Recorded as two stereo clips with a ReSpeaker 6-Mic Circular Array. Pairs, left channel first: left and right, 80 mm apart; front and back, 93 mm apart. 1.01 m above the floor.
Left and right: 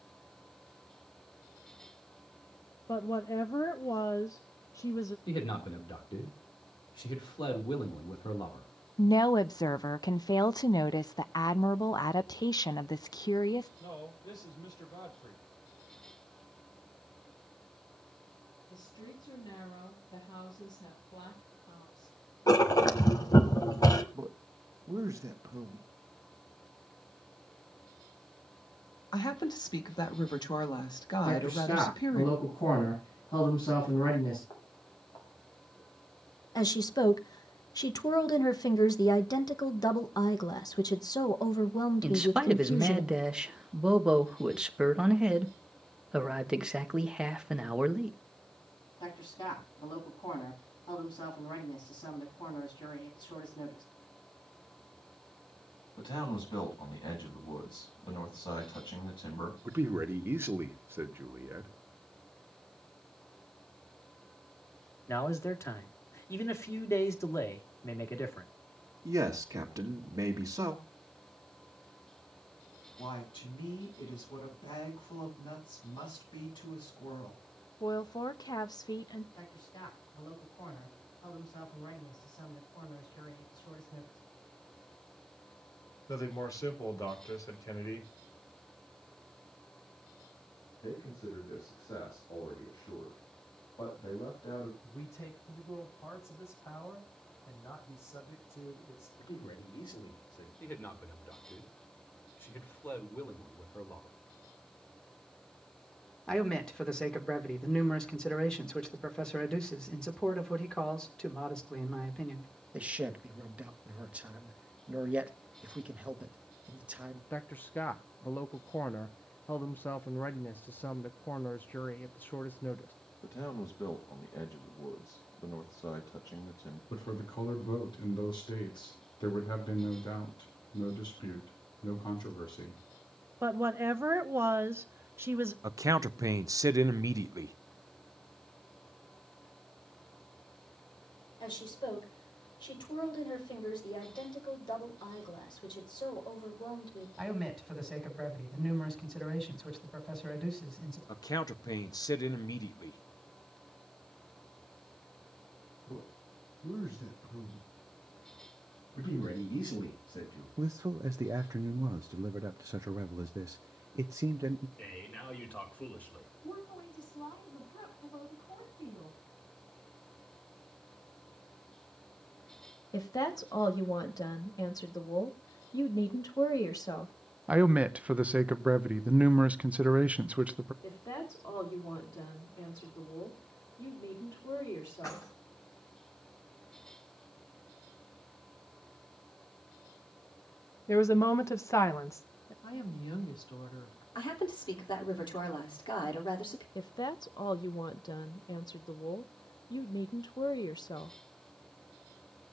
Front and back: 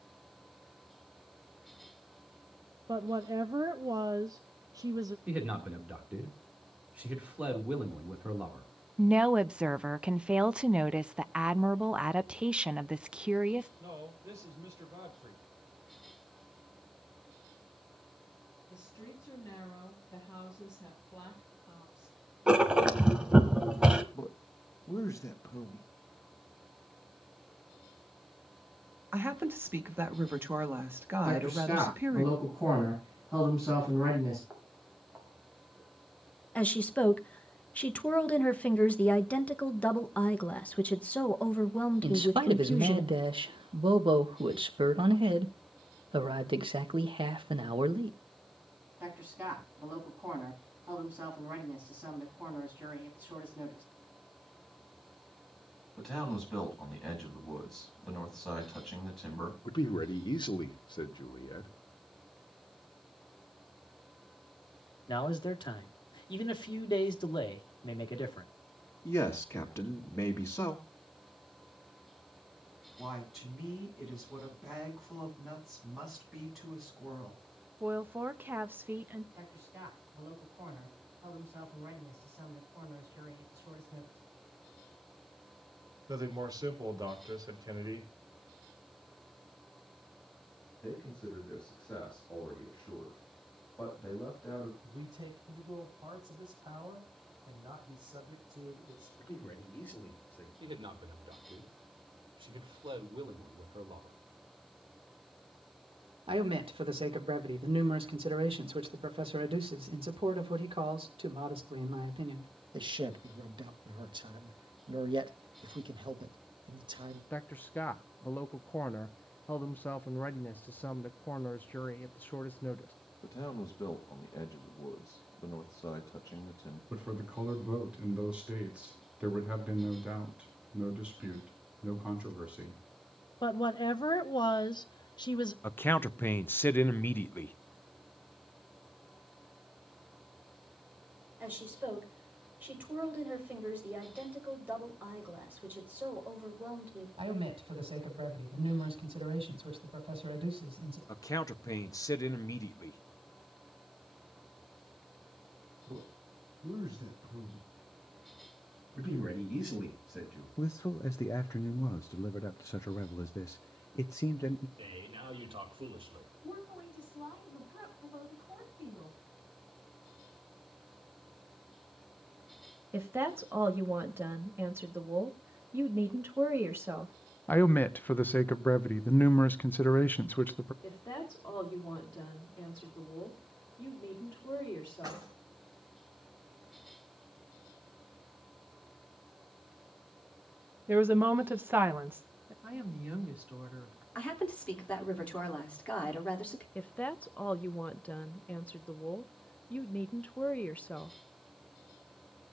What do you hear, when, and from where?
2.9 s a woman speaking: 135° left, 0.6 m
5.3 s a man speaking: 105° left, 2.5 m
9.0 s a woman speaking: 105° left, 0.5 m
13.8 s a man speaking: 120° left, 4.5 m
18.7 s a woman speaking: 65° left, 8.5 m
22.5 s writing: 105° left, 1.1 m
24.1 s a man speaking: 50° right, 1.2 m
29.1 s a woman speaking: 115° left, 1.5 m
31.2 s a man speaking: 90° left, 9.5 m
34.5 s footsteps: 110° left, 4 m; by 36.5 s 115° left, 5.5 m
36.5 s a woman speaking: 75° left, 1.0 m
42.0 s a man speaking: 170° right, 1.2 m
49.0 s a man speaking: 110° left, 9 m
56.0 s a man speaking: 90° left, 8 m
59.6 s a man speaking: 30° right, 1.3 m
65.1 s a man speaking: 35° left, 1.8 m
69.0 s a man speaking: 60° right, 1.6 m
73.0 s a woman speaking: 95° left, 9.5 m
77.8 s a woman speaking: 115° left, 0.9 m
79.3 s a man speaking: 115° left, 8.5 m
86.1 s a man speaking: 135° left, 3 m
90.8 s a man speaking: 80° left, 7 m
94.8 s a man speaking: 135° left, 4.5 m
99.2 s a man speaking: 70° left, 3.5 m
100.6 s a man speaking: 155° left, 2.5 m
106.3 s a man speaking: 170° left, 2.5 m
112.7 s a man speaking: 160° right, 1.5 m
117.3 s a man speaking: 50° left, 0.6 m
123.2 s a man speaking: 45° left, 1.5 m
126.9 s a man speaking: 105° left, 3 m
133.4 s a woman speaking: 30° right, 0.9 m
135.6 s a man speaking: 60° right, 0.6 m
141.4 s a woman speaking: 110° left, 5 m
147.2 s a man speaking: 175° left, 6 m
151.1 s a man speaking: 55° left, 0.9 m
155.9 s a man speaking: 125° left, 3.5 m
158.9 s a man speaking: 95° left, 7.5 m
160.6 s a man speaking: 50° right, 0.6 m
164.8 s a man speaking: 160° left, 4 m
166.4 s a woman speaking: 110° left, 8.5 m
172.9 s a woman speaking: 120° left, 1.5 m
177.5 s a man speaking: 40° right, 0.7 m
180.8 s a woman speaking: 65° left, 3.5 m
185.0 s keys jangling: 135° left, 5 m
190.9 s a woman speaking: 120° left, 0.9 m
192.6 s a woman speaking: 105° left, 2.5 m
194.2 s a woman speaking: 75° left, 3 m
196.8 s a woman speaking: 75° left, 0.6 m